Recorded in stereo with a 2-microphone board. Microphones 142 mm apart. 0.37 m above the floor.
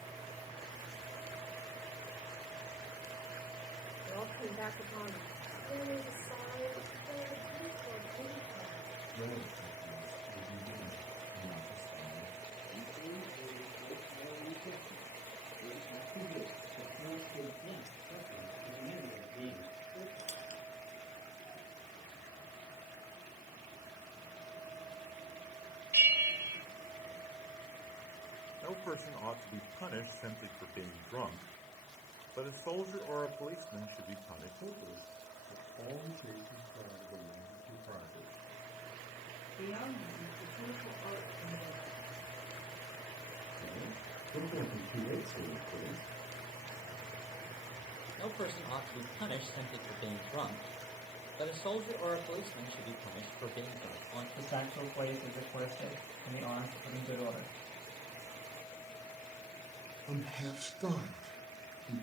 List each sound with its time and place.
4.1 s a woman speaking: 15° left (ahead or behind), 1.6 m; by 9.0 s 5° left (ahead or behind), 2.5 m
9.1 s a man speaking: 60° left (ahead or behind), 2 m
12.7 s a man speaking: 70° left (ahead or behind), 8 m
15.9 s a man speaking: 75° left (ahead or behind), 3.5 m
17.6 s a man speaking: 55° left (ahead or behind), 3.5 m
20.1 s a squeak: 60° left (ahead or behind), 2 m
25.9 s a bell: 15° right (ahead or behind), 1.1 m
28.6 s a man speaking: 15° left (ahead or behind), 0.8 m
34.6 s a man speaking: 65° right (ahead or behind), 2 m
39.6 s a woman speaking: 65° left (ahead or behind), 6.5 m
43.6 s a man speaking: 55° left (ahead or behind), 6.5 m
48.2 s a man speaking: 35° left (ahead or behind), 0.9 m
54.4 s a man speaking: 50° left (ahead or behind), 2 m
60.1 s a man speaking: centre (ahead or behind), 1.6 m